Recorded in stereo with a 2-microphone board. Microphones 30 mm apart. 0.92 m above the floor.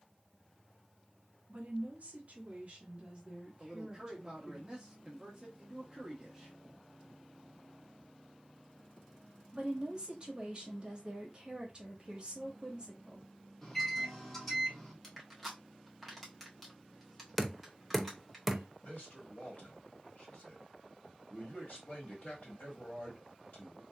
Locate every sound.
1.5 s a woman speaking: 55° right (ahead or behind), 1.0 m; by 4.6 s 10° right (ahead or behind), 1.4 m
3.6 s a man speaking: 25° right (ahead or behind), 0.9 m
9.5 s a woman speaking: 30° right (ahead or behind), 1.3 m
13.6 s a microwave: 20° left (ahead or behind), 1.0 m
15.0 s crushing: 5° left (ahead or behind), 1.3 m
17.4 s knocking: centre (ahead or behind), 0.5 m
18.8 s a man speaking: 55° left (ahead or behind), 2 m